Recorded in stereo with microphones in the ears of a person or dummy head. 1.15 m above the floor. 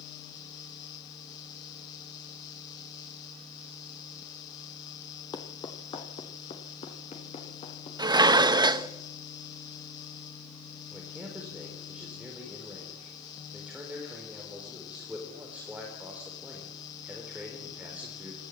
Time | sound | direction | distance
5.3 | footsteps | 25° left (ahead or behind) | 2.5 m
8.0 | dishes clattering | 25° right (ahead or behind) | 0.7 m
10.9 | a man speaking | 5° right (ahead or behind) | 4.5 m